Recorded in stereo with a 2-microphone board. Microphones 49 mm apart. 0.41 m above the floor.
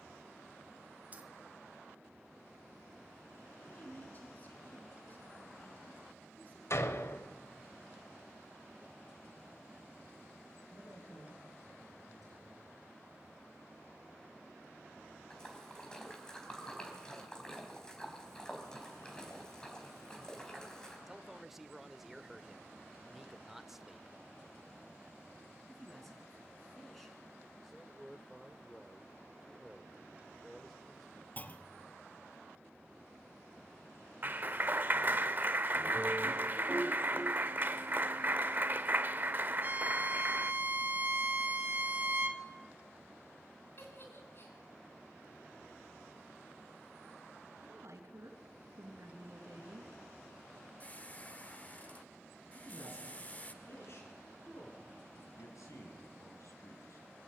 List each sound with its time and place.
1.1 s keys jangling: 30° right (ahead or behind), 1.3 m
3.6 s a woman speaking: 35° left (ahead or behind), 4.5 m
6.7 s a door slam: 60° left (ahead or behind), 1.0 m
10.7 s a man speaking: 70° left (ahead or behind), 8.5 m
15.3 s a splash: 15° left (ahead or behind), 3.5 m
21.1 s a man speaking: 5° right (ahead or behind), 0.9 m
25.7 s a man speaking: 5° left (ahead or behind), 4.5 m
27.6 s a man speaking: 5° right (ahead or behind), 1.0 m
31.4 s a clunk: 35° left (ahead or behind), 0.6 m
34.2 s a clap: 40° right (ahead or behind), 0.8 m
39.6 s a violin: 40° right (ahead or behind), 1.4 m
43.8 s a giggle: 50° left (ahead or behind), 3.5 m
47.6 s a woman speaking: 65° right (ahead or behind), 3 m
50.8 s a squeak: 30° left (ahead or behind), 0.7 m
52.5 s a man speaking: 60° left (ahead or behind), 6.5 m
55.4 s a man speaking: 80° left, 5.5 m